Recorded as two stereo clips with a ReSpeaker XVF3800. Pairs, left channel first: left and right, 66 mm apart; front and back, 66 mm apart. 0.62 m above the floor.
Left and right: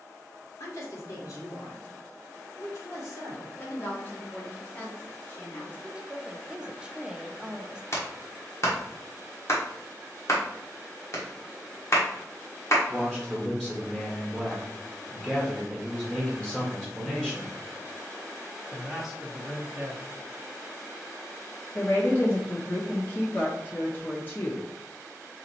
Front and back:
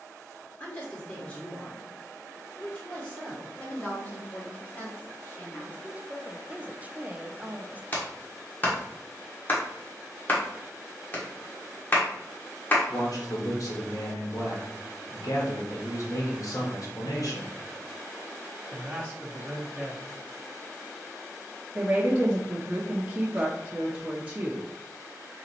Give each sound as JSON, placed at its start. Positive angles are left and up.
{"t": 0.6, "sound": "a woman speaking", "azimuth_deg": 60, "distance_m": 1.8}
{"t": 3.6, "sound": "a woman speaking", "azimuth_deg": 50, "distance_m": 1.3}
{"t": 5.8, "sound": "a woman speaking", "azimuth_deg": -145, "distance_m": 0.6}
{"t": 7.9, "sound": "a clap", "azimuth_deg": 55, "distance_m": 1.2}
{"t": 12.9, "sound": "a man speaking", "azimuth_deg": 10, "distance_m": 2.0}
{"t": 18.7, "sound": "a man speaking", "azimuth_deg": 180, "distance_m": 0.9}
{"t": 21.8, "sound": "a woman speaking", "azimuth_deg": 125, "distance_m": 0.7}